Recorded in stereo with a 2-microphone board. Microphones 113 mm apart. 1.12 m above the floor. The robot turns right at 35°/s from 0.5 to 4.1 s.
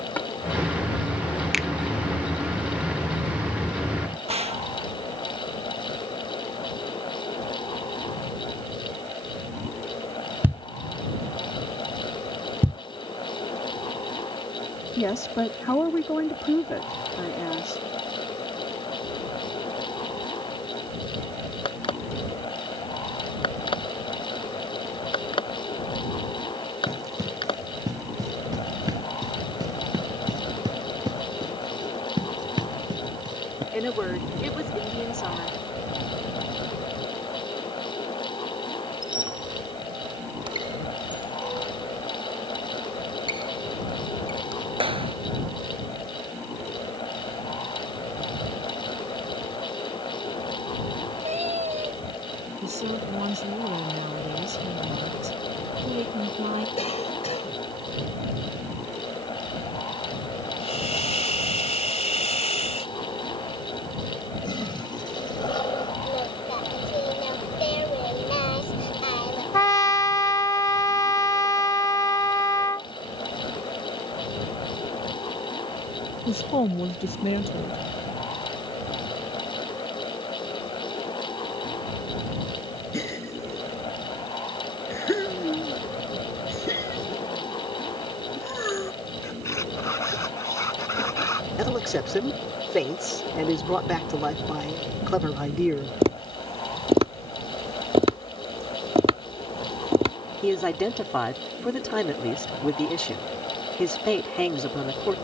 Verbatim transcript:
Yes, but how are we going to prove it? I asked. In a word, it was Indian summer. The surf wants water nowadays, he remarked. Fully compliant. His home was dismantled. Ethel accepts him, faints, and is brought back to life by a clever idea. He is identified, for the time at least, with the issue. His fate hangs upon the court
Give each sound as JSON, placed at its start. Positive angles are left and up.
{"t": 0.2, "sound": "tapping", "side_deg": 15}
{"t": 1.5, "sound": "a finger snap", "side_deg": -5}
{"t": 4.3, "sound": "a gunshot", "side_deg": -65}
{"t": 10.4, "sound": "a thud", "side_deg": -15}
{"t": 15.0, "sound": "a woman speaking", "side_deg": 30}
{"t": 21.6, "sound": "an alarm clock", "side_deg": 50}
{"t": 26.9, "sound": "running footsteps", "side_deg": -30}
{"t": 33.7, "sound": "a woman speaking", "side_deg": 5}
{"t": 39.0, "sound": "a squeak", "side_deg": -45}
{"t": 44.8, "sound": "a clap", "side_deg": -50}
{"t": 51.0, "sound": "a cat meowing", "side_deg": -85}
{"t": 52.6, "sound": "a woman speaking", "side_deg": -85}
{"t": 56.8, "sound": "a cough", "side_deg": 70}
{"t": 60.6, "sound": "a hiss", "side_deg": 75}
{"t": 64.4, "sound": "a toilet flushing", "side_deg": 45}
{"t": 66.0, "sound": "singing", "side_deg": 55}
{"t": 69.5, "sound": "a trumpet", "side_deg": 30}
{"t": 76.3, "sound": "a woman speaking", "side_deg": 60}
{"t": 82.9, "sound": "a gasp", "side_deg": 25}
{"t": 89.2, "sound": "a squeak", "side_deg": 25}
{"t": 91.6, "sound": "a man speaking", "side_deg": 0}
{"t": 96.0, "sound": "tapping", "side_deg": -55}
{"t": 100.4, "sound": "a man speaking", "side_deg": 10}